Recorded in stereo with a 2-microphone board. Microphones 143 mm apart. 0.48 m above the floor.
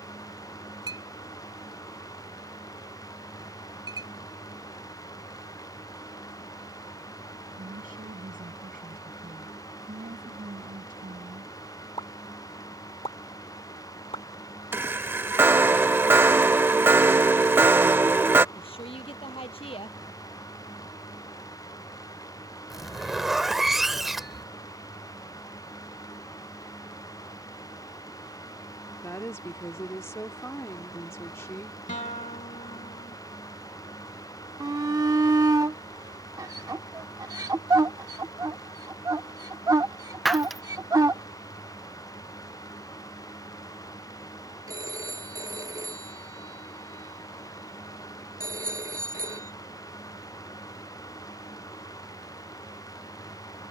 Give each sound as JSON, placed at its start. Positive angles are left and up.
{"t": 0.9, "sound": "a clink", "side_deg": -30}
{"t": 7.6, "sound": "a woman speaking", "side_deg": -75}
{"t": 12.0, "sound": "a pop", "side_deg": 45}
{"t": 14.7, "sound": "a chime", "side_deg": -15}
{"t": 18.6, "sound": "a woman speaking", "side_deg": 40}
{"t": 22.7, "sound": "a zipper", "side_deg": 0}
{"t": 29.0, "sound": "a woman speaking", "side_deg": 15}
{"t": 31.9, "sound": "a guitar", "side_deg": 60}
{"t": 34.6, "sound": "a shout", "side_deg": -25}
{"t": 40.2, "sound": "breaking glass", "side_deg": 0}
{"t": 44.7, "sound": "a phone ringing", "side_deg": -25}
{"t": 48.4, "sound": "a bicycle bell", "side_deg": -75}